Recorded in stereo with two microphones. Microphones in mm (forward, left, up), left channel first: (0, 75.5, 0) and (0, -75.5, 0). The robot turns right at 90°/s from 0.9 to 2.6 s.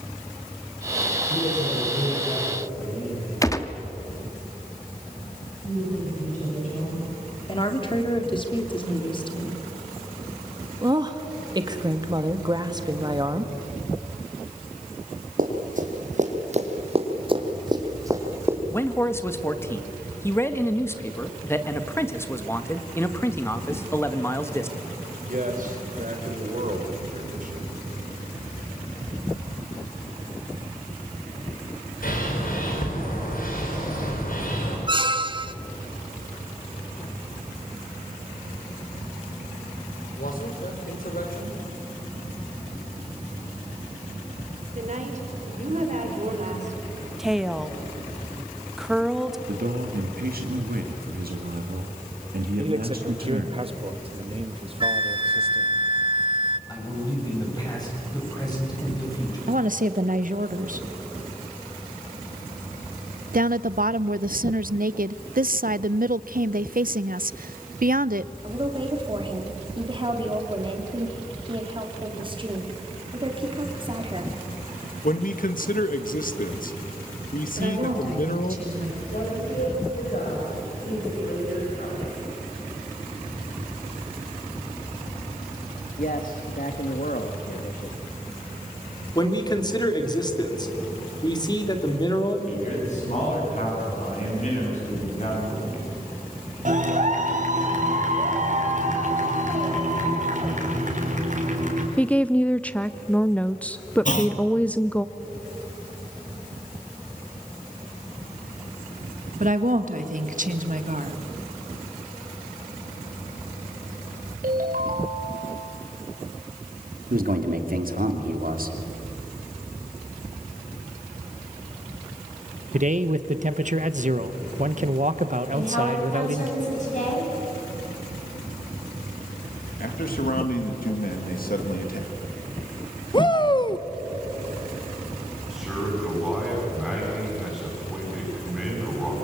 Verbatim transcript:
An arbitrator of disputes is no use to me. Oh, exclaimed Mother, grasping my arm. When Horace was fourteen, he read in a newspaper that an apprentice was wanted in a printing office eleven miles distant. Yes, back in the world. Wasn't that insurrection? Tonight, you have had your last tail curled. The dog impatiently waited for his arrival, and he, he at last returned. Passport to the name of his father and sister. I will live in the past, the present, and the future. I want to see if the Nyjorders. Down at the bottom were the sinners naked. This side, the middle came they facing us. Beyond it, a little way before him, he beheld the old woman whom he had helped over the stream, with her people beside her. When we consider existence, we see that the minerals. Yes, back in the world. When we consider existence, we see that the mineral. The smaller power line and minerals will be valuable. He gave neither check nor notes, but paid always in gold. But I won't, I think, change my garb. Who's going to make things hum? He was. Today, with the temperature at zero, one can walk about outside without inconvenience. After surrounding the two men, they suddenly attacked. Woo! Sir Goliath, Maggie has appointed men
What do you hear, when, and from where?
1.3 s a man speaking: 30° left, 10 m; by 3.3 s 150° left, 10 m
3.4 s a gunshot: 20° left (ahead or behind), 1.3 m
5.7 s a woman speaking: 55° left (ahead or behind), 9 m
7.5 s a woman speaking: 35° left (ahead or behind), 3 m
10.8 s a woman speaking: 30° right (ahead or behind), 1.8 m
15.4 s running footsteps: 65° right (ahead or behind), 3 m; by 18.6 s 15° right (ahead or behind), 2.5 m
18.7 s a man speaking: 15° left (ahead or behind), 1.5 m
25.3 s a man speaking: 60° right (ahead or behind), 4 m
32.0 s a bird: 65° left (ahead or behind), 5.5 m
34.9 s a squeak: 30° right (ahead or behind), 0.8 m
40.2 s a man speaking: 65° left (ahead or behind), 4 m
44.8 s a woman speaking: 50° right (ahead or behind), 5 m
47.2 s a woman speaking: centre (ahead or behind), 1.2 m
49.5 s a man speaking: 80° right, 2 m
52.6 s a man speaking: 40° right (ahead or behind), 1.5 m
54.8 s a flute: 35° right (ahead or behind), 0.5 m
56.7 s a man speaking: 25° left (ahead or behind), 8 m
59.5 s a woman speaking: 60° right (ahead or behind), 1.3 m
63.3 s a woman speaking: 70° right (ahead or behind), 0.5 m
68.4 s a woman speaking: 35° right (ahead or behind), 3.5 m
75.0 s a man speaking: 65° left (ahead or behind), 1.3 m
77.6 s a woman speaking: 70° right (ahead or behind), 6 m
79.1 s a woman speaking: 70° left (ahead or behind), 7.5 m
86.0 s a man speaking: 60° left (ahead or behind), 1.7 m
89.2 s a man speaking: 25° left (ahead or behind), 2.5 m
92.5 s a man speaking: 50° left (ahead or behind), 9.5 m
96.7 s a clap: 55° right (ahead or behind), 4 m
102.0 s a woman speaking: 10° left (ahead or behind), 0.5 m
104.0 s a clunk: 55° left (ahead or behind), 1.9 m
109.4 s a woman speaking: 60° right (ahead or behind), 1.8 m
114.4 s a ringtone: 70° right (ahead or behind), 3 m
117.1 s a man speaking: 70° right (ahead or behind), 2.5 m
122.7 s a man speaking: 55° right (ahead or behind), 1.2 m
125.5 s a woman speaking: 50° left (ahead or behind), 9.5 m
129.8 s a man speaking: 70° left (ahead or behind), 2 m
133.1 s a shout: 30° left (ahead or behind), 0.7 m
135.5 s a man speaking: centre (ahead or behind), 9 m